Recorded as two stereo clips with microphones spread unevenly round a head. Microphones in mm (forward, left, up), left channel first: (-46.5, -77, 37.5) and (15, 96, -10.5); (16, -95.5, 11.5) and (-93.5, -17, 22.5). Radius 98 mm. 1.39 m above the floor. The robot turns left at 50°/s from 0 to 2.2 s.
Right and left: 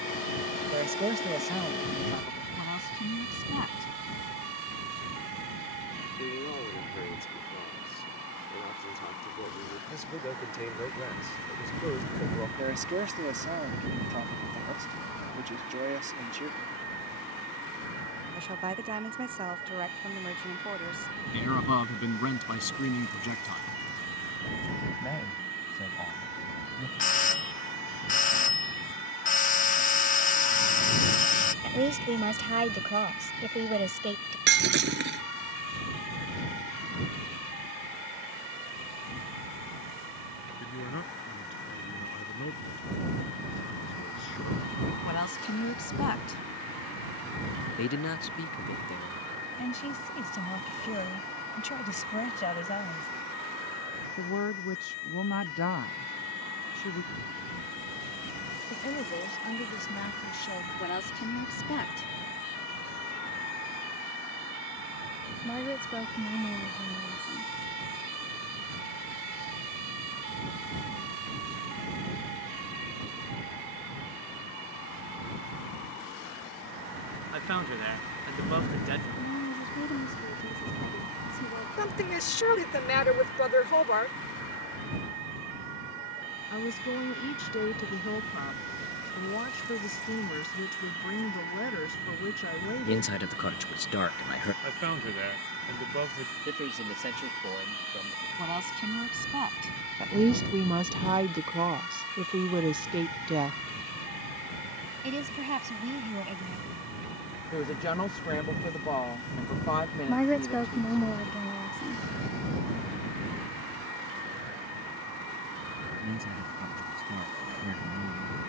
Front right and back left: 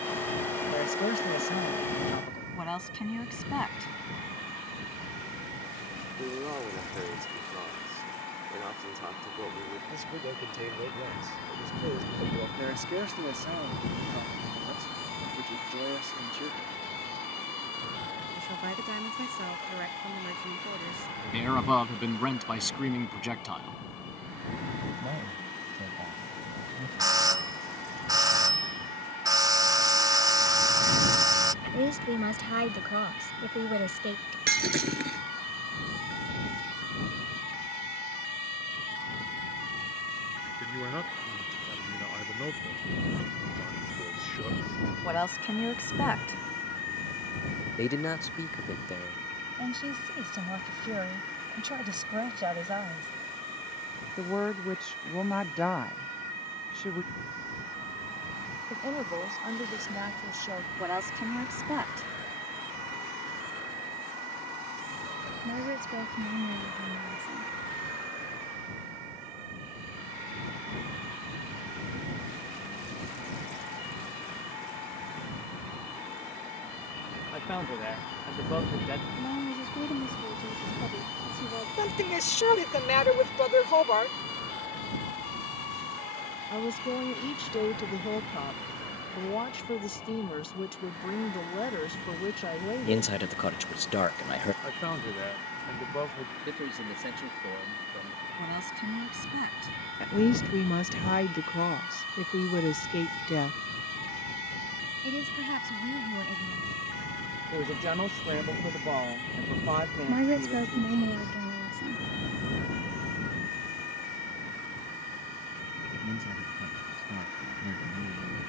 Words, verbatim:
There's scarcely a sign of any talk of it. What else can you expect? We were all in a hurry to be frogs, and often talked of what we would. This window contained late rest. It was closed with a block. There is scarcely a sound of any talk of the dance, which is joyous and cheerful. I shall buy the diamonds myself, direct from the merchant importers. The air above had been rent by screaming projectile. Nay, said Bob. At least we must hide the cross, if we would escape. If you are not coming to Catalina, I have a note for you. Aren't you sure? What else can you expect? They did not speak of it there. And she seized him like a fury and tried to scratch out his eyes. The word which will not die. Should we... At intervals, under this natural shelter... What else can you expect? Margaret spoke no more of her medicine. I found her there, and above the dead... The man was as great a mystery to Missus Teddy as he was... Something is surely the matter with Brother Hobart. I was going each day to the hilltop to watch for the steamers which would bring the letters for which I waited. The inside of the cottage was dark, and I heard... I found her there, and above her... differs in essential form from... What else can you expect? At least we must hide the cross, if we would escape death. It is perhaps we who are ignorant. There was a general scramble for the ball, and for five minutes... Margaret spoke no more of Donaldson. The inside of the cottage was dark, and I heard no word.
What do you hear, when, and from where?
0.7 s a man speaking: 20° left; by 2.5 s 55° right
2.6 s a woman speaking: 120° right
6.2 s a man speaking: 145° right
9.9 s a man speaking: 170° left
12.6 s a man speaking: 125° left
18.3 s a woman speaking: 125° left
21.3 s a man speaking: 125° right
25.0 s a man speaking: straight behind
27.0 s a doorbell: 155° right
31.6 s a woman speaking: 125° left
34.5 s breaking glass: 105° left
40.6 s a man speaking: 130° right
45.0 s a woman speaking: 110° right
47.8 s a man speaking: 100° right
49.6 s a woman speaking: 160° right
54.2 s a woman speaking: 120° right
58.7 s a woman speaking: 150° right
60.8 s a woman speaking: 145° right
65.4 s a woman speaking: 170° left
77.3 s a man speaking: 50° left
79.2 s a woman speaking: 90° right
81.8 s a woman speaking: 70° right
86.5 s a woman speaking: 85° right
92.8 s a man speaking: 70° right
94.6 s a man speaking: 35° left
96.5 s a man speaking: 125° left
98.4 s a woman speaking: 135° left
100.0 s a woman speaking: 5° left
105.0 s a woman speaking: 125° left
107.5 s a woman speaking: straight behind
110.1 s a woman speaking: 165° left
116.0 s a man speaking: 110° left